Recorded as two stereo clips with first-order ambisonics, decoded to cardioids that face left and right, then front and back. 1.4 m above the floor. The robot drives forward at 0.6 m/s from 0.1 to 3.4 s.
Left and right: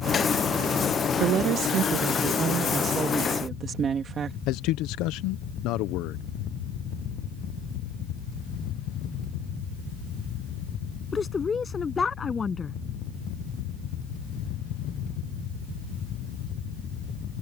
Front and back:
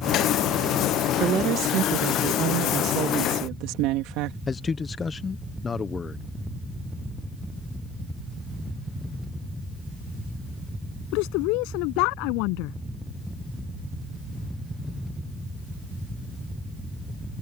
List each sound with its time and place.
1.2 s a woman speaking: 130° right; by 4.4 s 155° right
4.5 s a man speaking: 70° left
11.1 s a woman speaking: 20° left